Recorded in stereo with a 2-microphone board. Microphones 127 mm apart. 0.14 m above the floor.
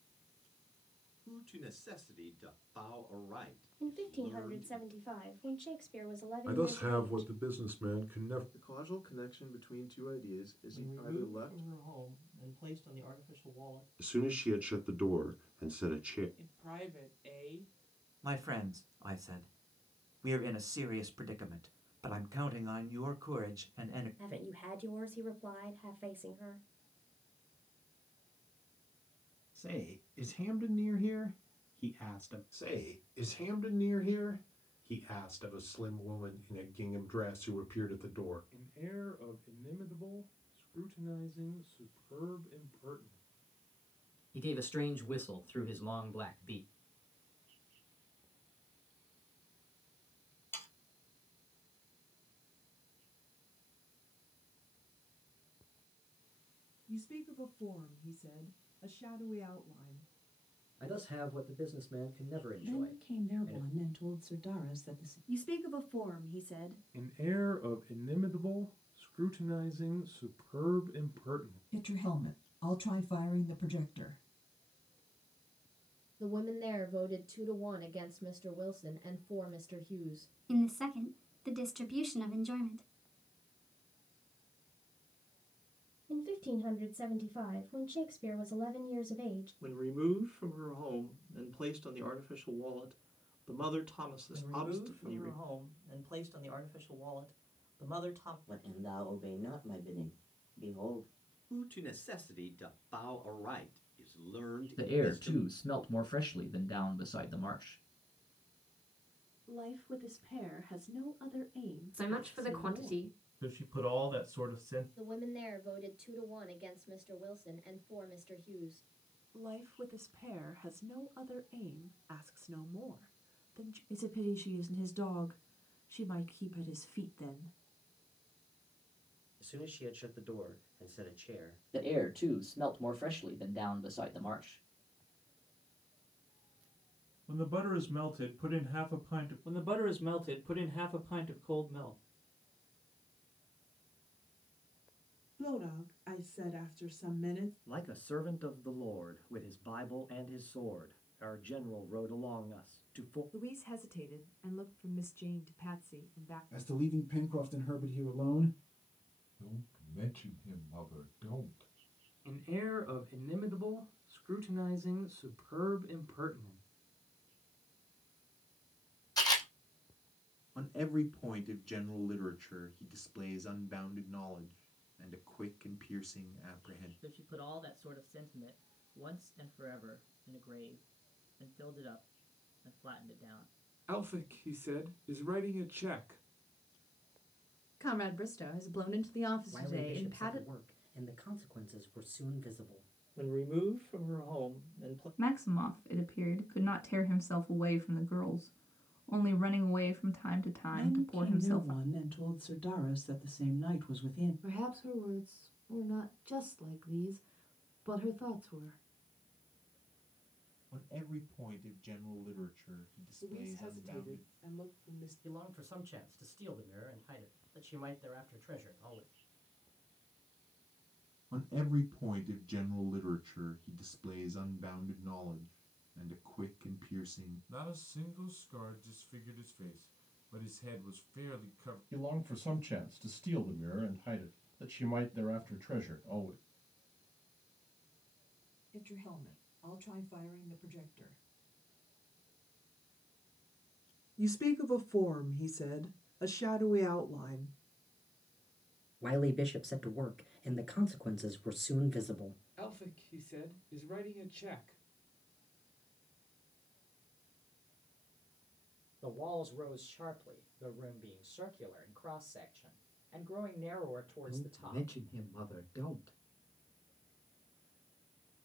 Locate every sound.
1.3 s a man speaking: 5° right (ahead or behind), 2 m
3.8 s a woman speaking: 5° left (ahead or behind), 2.5 m
6.5 s a man speaking: 15° right (ahead or behind), 1.2 m
8.5 s a man speaking: 35° left (ahead or behind), 1.2 m
10.7 s a man speaking: 15° right (ahead or behind), 3.5 m
14.0 s a man speaking: 10° right (ahead or behind), 1.1 m
16.4 s a woman speaking: 5° right (ahead or behind), 2.5 m
18.2 s a man speaking: 30° right (ahead or behind), 1.1 m
24.2 s a woman speaking: 15° right (ahead or behind), 2 m
29.6 s a man speaking: 15° left (ahead or behind), 1.3 m
32.5 s a man speaking: 20° left (ahead or behind), 1.7 m
38.5 s a man speaking: 5° right (ahead or behind), 2.5 m
44.3 s a man speaking: 15° left (ahead or behind), 1.3 m
50.5 s sawing: 20° left (ahead or behind), 0.9 m
56.9 s a woman speaking: 20° left (ahead or behind), 2.5 m
60.8 s a man speaking: 15° right (ahead or behind), 2.5 m
62.6 s a woman speaking: 5° right (ahead or behind), 2.5 m
65.3 s a woman speaking: 10° left (ahead or behind), 1.8 m
66.9 s a man speaking: 30° right (ahead or behind), 2 m
71.7 s a woman speaking: 35° left (ahead or behind), 1.8 m
76.2 s a woman speaking: 25° right (ahead or behind), 2 m
80.5 s a woman speaking: centre (ahead or behind), 1.1 m
86.1 s a woman speaking: 20° right (ahead or behind), 2.5 m
89.6 s a man speaking: 10° right (ahead or behind), 1.1 m
94.3 s a man speaking: 25° right (ahead or behind), 1.4 m
98.5 s a man speaking: 5° right (ahead or behind), 2.5 m
101.5 s a man speaking: 15° left (ahead or behind), 1.8 m
104.8 s a man speaking: 35° left (ahead or behind), 1.9 m
109.5 s a woman speaking: 5° right (ahead or behind), 1.7 m
111.9 s a woman speaking: 10° right (ahead or behind), 1.5 m
113.4 s a man speaking: 25° right (ahead or behind), 1.7 m
115.0 s a woman speaking: 5° right (ahead or behind), 2.5 m
119.3 s a woman speaking: 20° right (ahead or behind), 1.1 m
123.9 s a woman speaking: 20° left (ahead or behind), 1.2 m
129.4 s a man speaking: 10° right (ahead or behind), 2 m
131.7 s a man speaking: centre (ahead or behind), 2.5 m
137.3 s a man speaking: 25° right (ahead or behind), 1.6 m
139.4 s a man speaking: 15° left (ahead or behind), 3 m
145.4 s a woman speaking: 5° right (ahead or behind), 2.5 m
147.7 s a man speaking: 10° left (ahead or behind), 1.5 m
153.3 s a woman speaking: 20° left (ahead or behind), 1.1 m
156.5 s a man speaking: 15° left (ahead or behind), 2.5 m
159.4 s a man speaking: 15° left (ahead or behind), 3 m
162.2 s a man speaking: 20° right (ahead or behind), 1.1 m
169.2 s a camera shutter: 30° left (ahead or behind), 1.0 m
170.6 s a man speaking: centre (ahead or behind), 2 m
177.0 s a man speaking: 25° right (ahead or behind), 2 m
183.9 s a man speaking: 20° right (ahead or behind), 1.2 m
187.8 s a woman speaking: 25° left (ahead or behind), 1.8 m
189.5 s a man speaking: 15° right (ahead or behind), 2 m
193.2 s a man speaking: 5° left (ahead or behind), 2.5 m
195.2 s a woman speaking: 20° left (ahead or behind), 1.1 m
200.7 s a woman speaking: 10° left (ahead or behind), 2 m
204.4 s a woman speaking: 15° right (ahead or behind), 1.8 m
210.7 s a man speaking: centre (ahead or behind), 3 m
213.2 s a woman speaking: 10° left (ahead or behind), 2 m
215.2 s a man speaking: 25° right (ahead or behind), 1.5 m
221.3 s a man speaking: 30° right (ahead or behind), 1.6 m
227.5 s a man speaking: 20° right (ahead or behind), 1.9 m
231.9 s a man speaking: 20° right (ahead or behind), 3.5 m
238.7 s a woman speaking: 15° left (ahead or behind), 3.5 m
244.2 s a woman speaking: 25° left (ahead or behind), 1.4 m
249.0 s a man speaking: centre (ahead or behind), 2.5 m
252.6 s a man speaking: 10° left (ahead or behind), 3 m
259.0 s a man speaking: 15° right (ahead or behind), 2 m
264.3 s a man speaking: 25° left (ahead or behind), 1.7 m